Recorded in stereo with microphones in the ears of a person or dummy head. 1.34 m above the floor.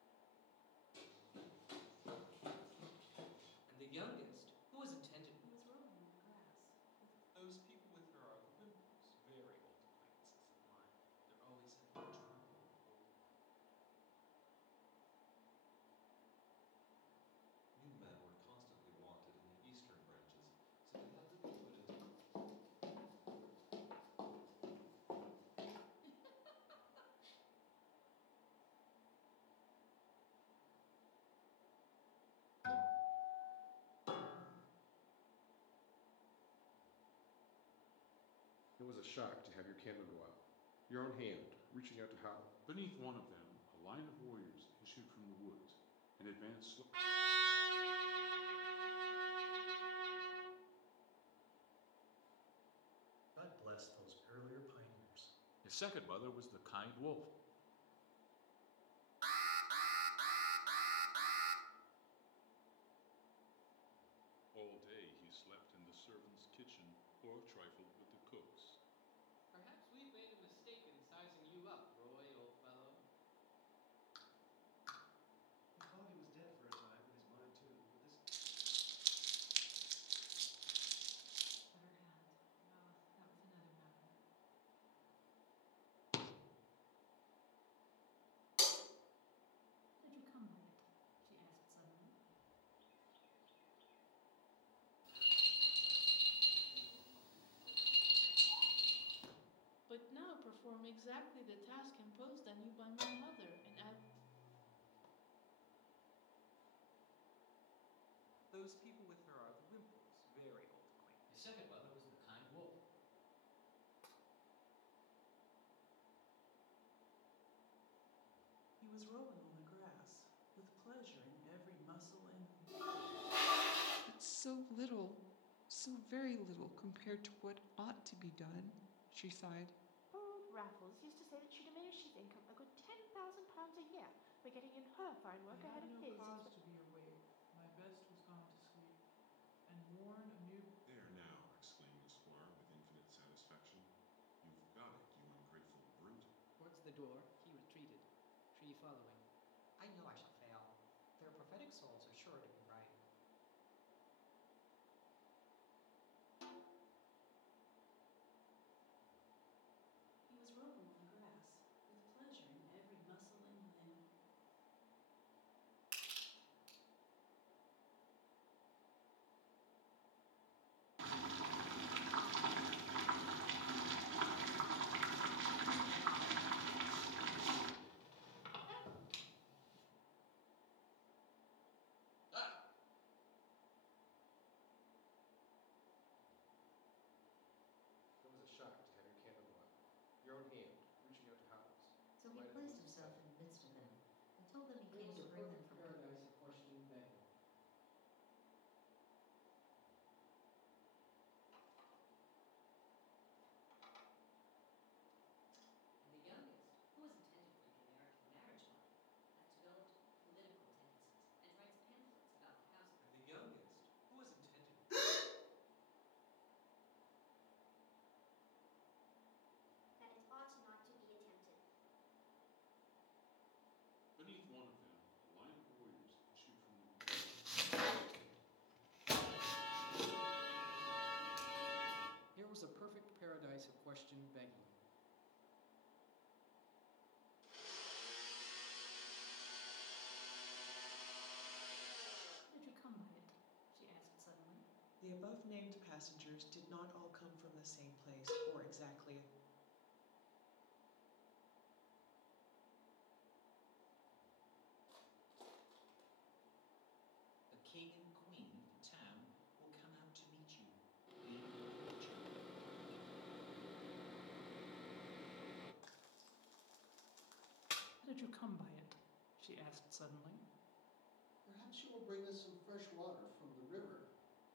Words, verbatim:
And the youngest, who was intended... Who was rolling in the grass? Those people with her are the Wimples, very old acquaintances of mine. They're always having trouble. New men were constantly wanted in the eastern branches, so they had to be put into... It was a shock to have your cannon go out. Your own hand, reaching out to Hal. Beneath one of them, a line of warriors issued from the woods and advanced slowly. God bless those earlier pioneers. His second mother was the kind wolf. All day he slept in the servants' kitchen or trifled with the cooks. Perhaps we've made a mistake in sizing you up, Roy, old fellow. I thought he was dead for a time in his mind, too. But this... Her hand. Oh, that was another matter. Did you come with it? She asked suddenly. But now perform exactly the task imposed on you by my mother, and add... Those people with her are the Wimples, very old acquaintances. His second mother was the kind wolf. He was rolling on the grass, with pleasure in every muscle and... It's so little, so very little compared to what ought to be done, she sighed. Old Raffles used to say that she diminished his income a good ten thousand pounds a year by getting in her fine work ahead of his. I had no cause to be awake. My best was gone to sleep, and worn anew. There now, exclaimed the squire with infinite satisfaction. You've got it, you ungrateful brute. Towards the door, he retreated, Tree following. I know I shall fail. Their prophetic souls are sure to be right. He was rolling on the grass, with pleasure in every muscle and limb. It was a shock to have your candle go out. Your own hand, reaching out to Howells. So he placed himself in the midst of them and told them he came to bring them from paradise of questioning begging. And the youngest, who was intended for the American marriage model, has developed political tendencies and writes pamphlets about the house. And the youngest, who was intended ought not to be attempted. Beneath one of them, a line of warriors issued from the... Here was a perfect paradise of question begging. Did you come by it? She asked suddenly. The above-named passengers did not all come from the same place or exactly... King and Queen of the town will come out to meet you. We will you. How did you come by it? She asked suddenly. Perhaps you will bring us some fresh water from the river.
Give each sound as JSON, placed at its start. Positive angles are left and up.
{"t": 0.9, "sound": "running footsteps", "side_deg": 25, "distance_m": 3.5}
{"t": 3.7, "sound": "a man speaking", "side_deg": 35, "distance_m": 2.5}
{"t": 5.4, "sound": "a woman speaking", "side_deg": 55, "distance_m": 1.9}
{"t": 7.3, "sound": "a man speaking", "side_deg": 5, "distance_m": 2.5}
{"t": 11.9, "sound": "a piano", "side_deg": -5, "distance_m": 0.6}
{"t": 17.8, "sound": "a man speaking", "side_deg": 55, "distance_m": 2.5}
{"t": 20.9, "sound": "running footsteps", "side_deg": 65, "distance_m": 3.5}
{"t": 26.0, "sound": "a giggle", "side_deg": 25, "distance_m": 1.7}
{"t": 32.6, "sound": "a guitar", "side_deg": 55, "distance_m": 3.0}
{"t": 34.1, "sound": "a piano", "side_deg": 70, "distance_m": 0.8}
{"t": 38.8, "sound": "a man speaking", "side_deg": 50, "distance_m": 0.6}
{"t": 42.7, "sound": "a man speaking", "side_deg": 20, "distance_m": 0.6}
{"t": 46.9, "sound": "a trumpet", "side_deg": -55, "distance_m": 0.9}
{"t": 53.4, "sound": "a man speaking", "side_deg": -75, "distance_m": 1.3}
{"t": 55.6, "sound": "a man speaking", "side_deg": 75, "distance_m": 0.7}
{"t": 59.2, "sound": "an alarm", "side_deg": -50, "distance_m": 0.8}
{"t": 64.5, "sound": "a man speaking", "side_deg": 50, "distance_m": 0.7}
{"t": 69.5, "sound": "a man speaking", "side_deg": 30, "distance_m": 1.4}
{"t": 74.2, "sound": "a clap", "side_deg": 80, "distance_m": 1.4}
{"t": 75.8, "sound": "a man speaking", "side_deg": 60, "distance_m": 4.5}
{"t": 78.3, "sound": "crumpling", "side_deg": -55, "distance_m": 0.9}
{"t": 81.7, "sound": "a woman speaking", "side_deg": 60, "distance_m": 3.0}
{"t": 86.1, "sound": "a rattle", "side_deg": 20, "distance_m": 0.5}
{"t": 88.6, "sound": "breaking glass", "side_deg": 55, "distance_m": 4.5}
{"t": 90.0, "sound": "a woman speaking", "side_deg": -80, "distance_m": 1.2}
{"t": 92.3, "sound": "a bird", "side_deg": 55, "distance_m": 3.0}
{"t": 95.0, "sound": "a rattle", "side_deg": 20, "distance_m": 2.5}
{"t": 99.9, "sound": "a woman speaking", "side_deg": 35, "distance_m": 1.3}
{"t": 103.0, "sound": "a bell", "side_deg": 70, "distance_m": 0.6}
{"t": 108.5, "sound": "a man speaking", "side_deg": 55, "distance_m": 1.0}
{"t": 111.3, "sound": "a man speaking", "side_deg": 60, "distance_m": 4.5}
{"t": 114.0, "sound": "tapping", "side_deg": 25, "distance_m": 0.7}
{"t": 118.8, "sound": "a woman speaking", "side_deg": 75, "distance_m": 1.7}
{"t": 122.7, "sound": "a toilet flushing", "side_deg": 15, "distance_m": 4.0}
{"t": 124.1, "sound": "a woman speaking", "side_deg": 55, "distance_m": 0.5}
{"t": 130.1, "sound": "a woman speaking", "side_deg": 15, "distance_m": 0.6}
{"t": 135.5, "sound": "a woman speaking", "side_deg": 50, "distance_m": 1.2}
{"t": 140.9, "sound": "a man speaking", "side_deg": -55, "distance_m": 0.8}
{"t": 146.6, "sound": "a man speaking", "side_deg": 40, "distance_m": 0.7}
{"t": 149.8, "sound": "a man speaking", "side_deg": 80, "distance_m": 1.5}
{"t": 156.4, "sound": "a snare drum", "side_deg": 70, "distance_m": 1.6}
{"t": 160.3, "sound": "a woman speaking", "side_deg": 45, "distance_m": 3.5}
{"t": 165.9, "sound": "crushing", "side_deg": -40, "distance_m": 1.2}
{"t": 171.0, "sound": "boiling", "side_deg": -65, "distance_m": 0.9}
{"t": 177.8, "sound": "a squeak", "side_deg": 35, "distance_m": 3.0}
{"t": 182.3, "sound": "a shout", "side_deg": 30, "distance_m": 2.0}
{"t": 188.2, "sound": "a man speaking", "side_deg": 15, "distance_m": 1.3}
{"t": 192.2, "sound": "a woman speaking", "side_deg": 50, "distance_m": 1.7}
{"t": 194.9, "sound": "a man speaking", "side_deg": 5, "distance_m": 3.5}
{"t": 201.5, "sound": "a running tap", "side_deg": 45, "distance_m": 3.5}
{"t": 206.0, "sound": "a man speaking", "side_deg": 55, "distance_m": 2.0}
{"t": 213.0, "sound": "a man speaking", "side_deg": 80, "distance_m": 3.0}
{"t": 214.9, "sound": "a gasp", "side_deg": 60, "distance_m": 1.6}
{"t": 220.0, "sound": "a woman speaking", "side_deg": 80, "distance_m": 3.0}
{"t": 224.2, "sound": "a man speaking", "side_deg": 10, "distance_m": 1.8}
{"t": 227.0, "sound": "chopping", "side_deg": 0, "distance_m": 0.9}
{"t": 229.1, "sound": "an alarm", "side_deg": 5, "distance_m": 3.5}
{"t": 232.4, "sound": "a man speaking", "side_deg": -65, "distance_m": 0.8}
{"t": 237.4, "sound": "a blender", "side_deg": 50, "distance_m": 3.5}
{"t": 242.5, "sound": "a woman speaking", "side_deg": 75, "distance_m": 1.7}
{"t": 245.0, "sound": "a woman speaking", "side_deg": 85, "distance_m": 1.6}
{"t": 248.3, "sound": "a cowbell", "side_deg": -55, "distance_m": 1.8}
{"t": 254.9, "sound": "footsteps", "side_deg": 10, "distance_m": 2.0}
{"t": 257.5, "sound": "a man speaking", "side_deg": 55, "distance_m": 3.5}
{"t": 261.1, "sound": "a microwave", "side_deg": 0, "distance_m": 0.6}
{"t": 265.8, "sound": "frying", "side_deg": 55, "distance_m": 0.9}
{"t": 268.0, "sound": "a woman speaking", "side_deg": 75, "distance_m": 1.1}
{"t": 271.5, "sound": "a man speaking", "side_deg": 30, "distance_m": 4.0}